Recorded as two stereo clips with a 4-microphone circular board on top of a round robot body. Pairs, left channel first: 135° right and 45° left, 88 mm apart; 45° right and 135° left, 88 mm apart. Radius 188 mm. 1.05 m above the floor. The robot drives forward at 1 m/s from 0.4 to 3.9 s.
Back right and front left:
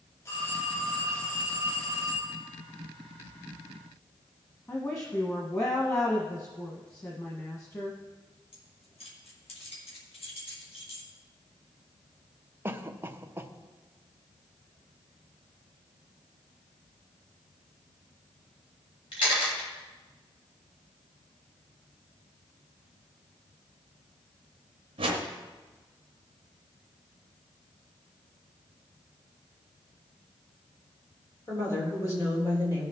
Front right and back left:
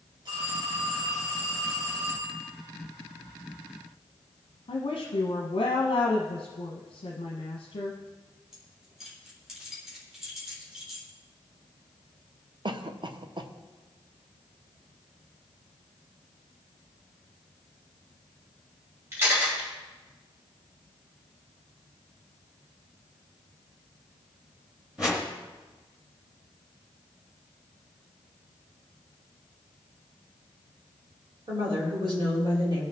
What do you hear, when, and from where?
0.2 s a phone ringing: 170° left, 4.5 m
4.7 s a woman speaking: 75° right, 0.9 m
8.5 s keys jangling: 140° right, 2.5 m
12.7 s a cough: 110° left, 0.9 m
19.1 s a camera shutter: 160° right, 3 m
25.0 s a whoosh: 55° left, 0.7 m
31.5 s a woman speaking: 175° left, 3.5 m